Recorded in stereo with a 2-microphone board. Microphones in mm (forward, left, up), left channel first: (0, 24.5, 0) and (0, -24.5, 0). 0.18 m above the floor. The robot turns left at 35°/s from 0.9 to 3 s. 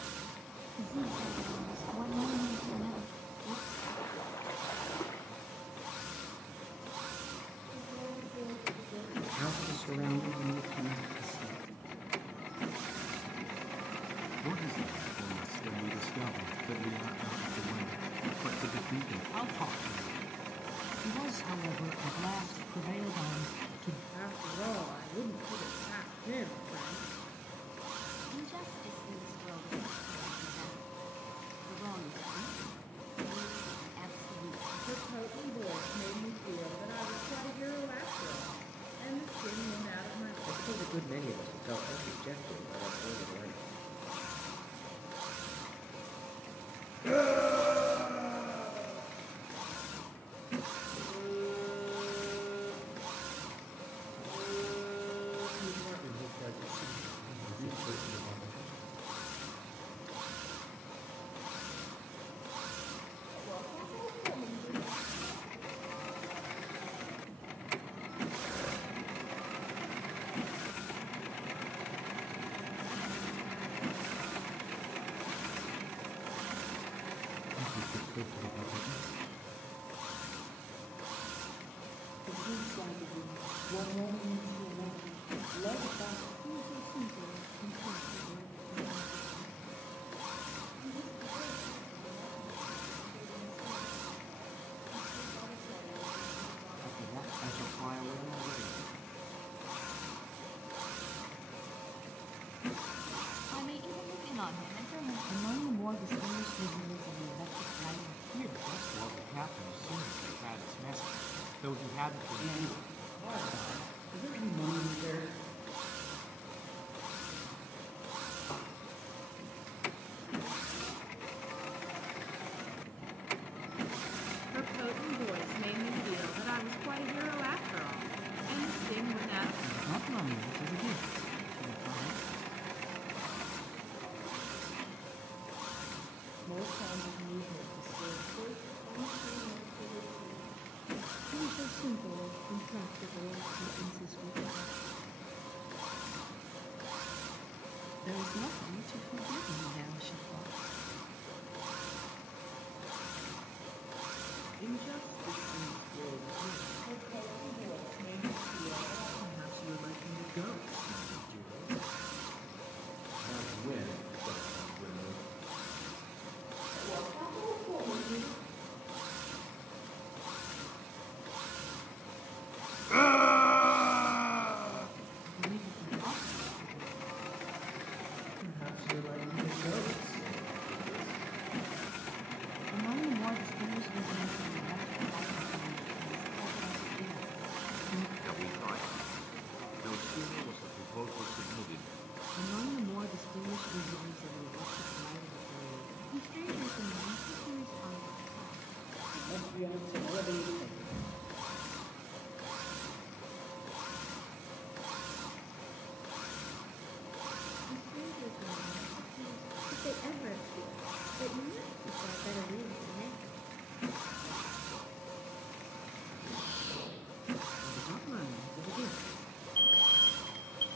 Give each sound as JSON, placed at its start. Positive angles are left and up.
{"t": 0.8, "sound": "a woman speaking", "azimuth_deg": -60, "distance_m": 1.4}
{"t": 3.7, "sound": "a splash", "side_deg": 75, "distance_m": 2.5}
{"t": 7.7, "sound": "a woman speaking", "side_deg": -60, "distance_m": 4.5}
{"t": 9.2, "sound": "a man speaking", "side_deg": 10, "distance_m": 3.0}
{"t": 14.4, "sound": "a man speaking", "side_deg": 30, "distance_m": 1.4}
{"t": 19.3, "sound": "a man speaking", "side_deg": 0, "distance_m": 1.2}
{"t": 24.1, "sound": "a woman speaking", "side_deg": 35, "distance_m": 3.5}
{"t": 28.3, "sound": "a woman speaking", "side_deg": -35, "distance_m": 1.6}
{"t": 34.9, "sound": "a woman speaking", "side_deg": 55, "distance_m": 2.5}
{"t": 40.5, "sound": "a man speaking", "side_deg": 25, "distance_m": 3.5}
{"t": 47.0, "sound": "a shout", "side_deg": 5, "distance_m": 3.0}
{"t": 50.9, "sound": "a phone buzzing", "side_deg": 30, "distance_m": 5.5}
{"t": 55.6, "sound": "a man speaking", "side_deg": -65, "distance_m": 3.5}
{"t": 57.3, "sound": "a man speaking", "side_deg": -60, "distance_m": 7.5}
{"t": 63.3, "sound": "a woman speaking", "side_deg": 75, "distance_m": 5.0}
{"t": 68.3, "sound": "breathing", "side_deg": 15, "distance_m": 6.0}
{"t": 77.6, "sound": "a man speaking", "side_deg": 5, "distance_m": 2.5}
{"t": 82.3, "sound": "a woman speaking", "side_deg": 65, "distance_m": 5.5}
{"t": 86.4, "sound": "a woman speaking", "side_deg": 35, "distance_m": 1.8}
{"t": 90.8, "sound": "a woman speaking", "side_deg": -70, "distance_m": 6.0}
{"t": 96.8, "sound": "a man speaking", "side_deg": -10, "distance_m": 1.7}
{"t": 103.5, "sound": "a woman speaking", "side_deg": 0, "distance_m": 1.4}
{"t": 105.3, "sound": "a woman speaking", "side_deg": 15, "distance_m": 1.2}
{"t": 108.3, "sound": "a man speaking", "side_deg": -20, "distance_m": 1.5}
{"t": 112.4, "sound": "a man speaking", "side_deg": -15, "distance_m": 4.5}
{"t": 118.5, "sound": "a piano", "side_deg": 65, "distance_m": 3.0}
{"t": 124.5, "sound": "a woman speaking", "side_deg": -45, "distance_m": 1.6}
{"t": 129.6, "sound": "a woman speaking", "side_deg": -10, "distance_m": 1.2}
{"t": 136.5, "sound": "a woman speaking", "side_deg": -75, "distance_m": 3.5}
{"t": 138.4, "sound": "a woman speaking", "side_deg": -50, "distance_m": 5.0}
{"t": 141.3, "sound": "a woman speaking", "side_deg": -20, "distance_m": 2.5}
{"t": 148.1, "sound": "a woman speaking", "side_deg": 5, "distance_m": 1.1}
{"t": 154.6, "sound": "a woman speaking", "side_deg": 40, "distance_m": 2.5}
{"t": 156.8, "sound": "a woman speaking", "side_deg": 55, "distance_m": 6.0}
{"t": 159.2, "sound": "a man speaking", "side_deg": -45, "distance_m": 2.5}
{"t": 163.2, "sound": "a man speaking", "side_deg": -50, "distance_m": 7.0}
{"t": 166.7, "sound": "a woman speaking", "side_deg": -80, "distance_m": 8.5}
{"t": 172.9, "sound": "a shout", "side_deg": 35, "distance_m": 1.2}
{"t": 175.2, "sound": "a woman speaking", "side_deg": -20, "distance_m": 1.6}
{"t": 178.4, "sound": "a man speaking", "side_deg": 30, "distance_m": 9.5}
{"t": 182.7, "sound": "a woman speaking", "side_deg": 30, "distance_m": 1.1}
{"t": 188.2, "sound": "a man speaking", "side_deg": 35, "distance_m": 1.6}
{"t": 192.3, "sound": "a woman speaking", "side_deg": -20, "distance_m": 1.6}
{"t": 196.1, "sound": "a woman speaking", "side_deg": -30, "distance_m": 1.5}
{"t": 199.1, "sound": "a man speaking", "side_deg": 70, "distance_m": 5.0}
{"t": 200.8, "sound": "a thud", "side_deg": -40, "distance_m": 3.5}
{"t": 207.7, "sound": "a woman speaking", "side_deg": -70, "distance_m": 3.5}
{"t": 209.7, "sound": "a woman speaking", "side_deg": 30, "distance_m": 3.0}
{"t": 216.1, "sound": "a squeak", "side_deg": -70, "distance_m": 7.5}
{"t": 217.6, "sound": "a woman speaking", "side_deg": 45, "distance_m": 2.0}
{"t": 219.6, "sound": "a fire alarm", "side_deg": 35, "distance_m": 4.5}